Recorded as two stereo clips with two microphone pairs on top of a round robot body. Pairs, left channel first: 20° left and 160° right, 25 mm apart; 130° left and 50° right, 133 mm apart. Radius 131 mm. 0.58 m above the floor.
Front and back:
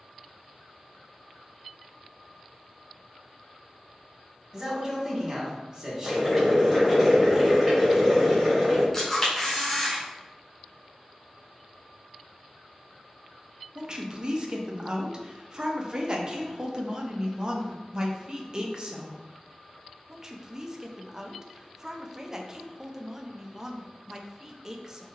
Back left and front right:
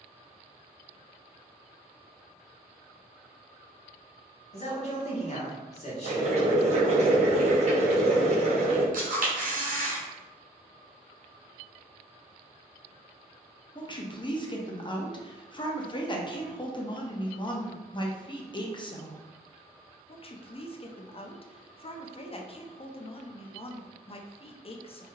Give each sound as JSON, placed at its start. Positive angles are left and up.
{"t": 4.5, "sound": "a man speaking", "azimuth_deg": 145, "distance_m": 1.9}
{"t": 6.0, "sound": "boiling", "azimuth_deg": -80, "distance_m": 1.9}
{"t": 8.9, "sound": "a camera shutter", "azimuth_deg": -60, "distance_m": 1.6}
{"t": 13.8, "sound": "a woman speaking", "azimuth_deg": 165, "distance_m": 0.9}
{"t": 20.1, "sound": "a woman speaking", "azimuth_deg": 145, "distance_m": 0.7}